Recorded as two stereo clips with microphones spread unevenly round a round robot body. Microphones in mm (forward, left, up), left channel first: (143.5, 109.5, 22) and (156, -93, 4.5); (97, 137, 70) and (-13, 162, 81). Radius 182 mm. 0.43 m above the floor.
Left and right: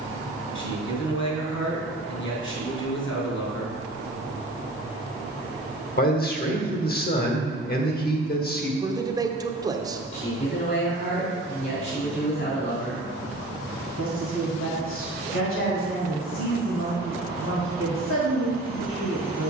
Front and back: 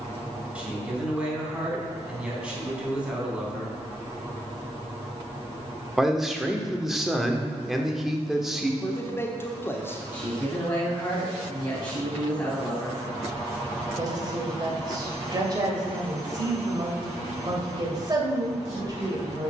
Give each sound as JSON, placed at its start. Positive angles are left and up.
{"t": 0.6, "sound": "a man speaking", "azimuth_deg": 85, "distance_m": 4.0}
{"t": 6.0, "sound": "a man speaking", "azimuth_deg": 75, "distance_m": 1.5}
{"t": 8.8, "sound": "a man speaking", "azimuth_deg": -45, "distance_m": 0.9}
{"t": 10.1, "sound": "a man speaking", "azimuth_deg": 55, "distance_m": 3.5}
{"t": 14.0, "sound": "a woman speaking", "azimuth_deg": 115, "distance_m": 2.0}